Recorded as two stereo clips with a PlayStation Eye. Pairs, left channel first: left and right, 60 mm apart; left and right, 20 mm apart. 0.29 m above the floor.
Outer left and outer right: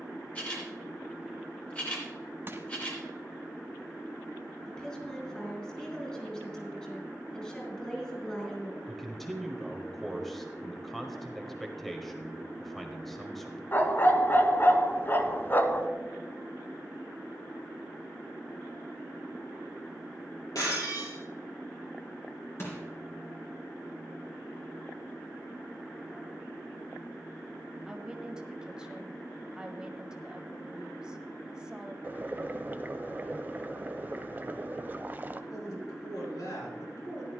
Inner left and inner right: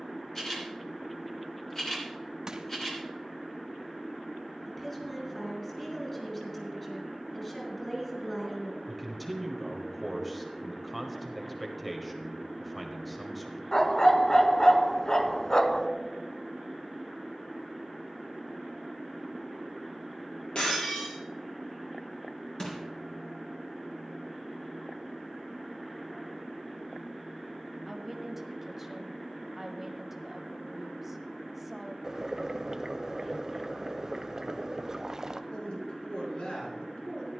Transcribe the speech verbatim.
A pitch-line fire speedily changed the temperature and shed a blaze of light on the We room. continued our course in the constant expectation of finding some sort of I went into the kitchen. I went into the upper rooms. Saw Holy core lab. Core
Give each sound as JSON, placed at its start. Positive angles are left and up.
{"t": 0.3, "sound": "a camera shutter", "side_deg": 25, "distance_m": 4.0}
{"t": 2.5, "sound": "crushing", "side_deg": -35, "distance_m": 1.1}
{"t": 4.7, "sound": "a woman speaking", "side_deg": 15, "distance_m": 4.0}
{"t": 8.9, "sound": "a man speaking", "side_deg": 0, "distance_m": 1.4}
{"t": 13.7, "sound": "a dog barking", "side_deg": 35, "distance_m": 0.8}
{"t": 20.6, "sound": "breaking glass", "side_deg": 70, "distance_m": 5.5}
{"t": 22.6, "sound": "crushing", "side_deg": 40, "distance_m": 3.5}
{"t": 27.9, "sound": "a woman speaking", "side_deg": -10, "distance_m": 1.2}
{"t": 32.0, "sound": "boiling", "side_deg": -30, "distance_m": 0.6}
{"t": 35.5, "sound": "a man speaking", "side_deg": 70, "distance_m": 4.0}